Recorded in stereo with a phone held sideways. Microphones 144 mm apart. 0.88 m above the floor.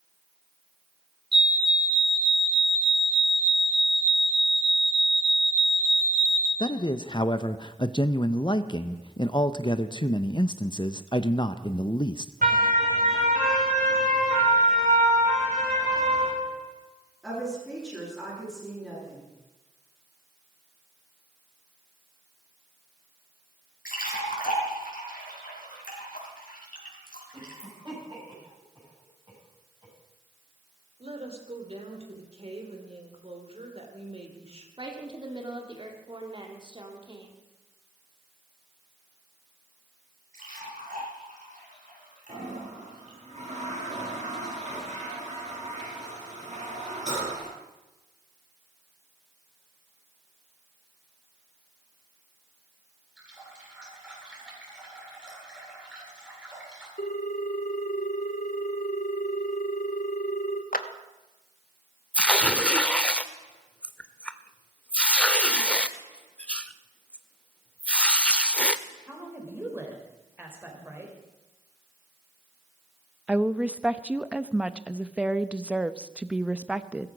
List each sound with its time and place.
1.3 s a fire alarm: 35° right (ahead or behind), 3.5 m
6.6 s a man speaking: 35° left (ahead or behind), 0.5 m
12.4 s a siren: 75° right (ahead or behind), 5.5 m; by 16.3 s 50° right (ahead or behind), 6 m
17.2 s a woman speaking: 10° right (ahead or behind), 9 m
23.9 s a splash: 75° left (ahead or behind), 4.5 m
27.3 s a cough: 35° right (ahead or behind), 8 m
31.0 s a woman speaking: 45° right (ahead or behind), 3 m
34.8 s a woman speaking: 35° right (ahead or behind), 2.5 m
40.3 s a splash: 65° right (ahead or behind), 6.5 m
42.3 s a toilet flushing: 50° right (ahead or behind), 6.5 m
53.2 s a running tap: 10° right (ahead or behind), 9 m
57.0 s a ringtone: 75° left (ahead or behind), 1.3 m
60.7 s a clap: 75° left (ahead or behind), 0.9 m
62.1 s tearing paper: 10° left (ahead or behind), 0.6 m
69.1 s a woman speaking: 15° right (ahead or behind), 3.5 m
73.3 s a woman speaking: 10° right (ahead or behind), 0.6 m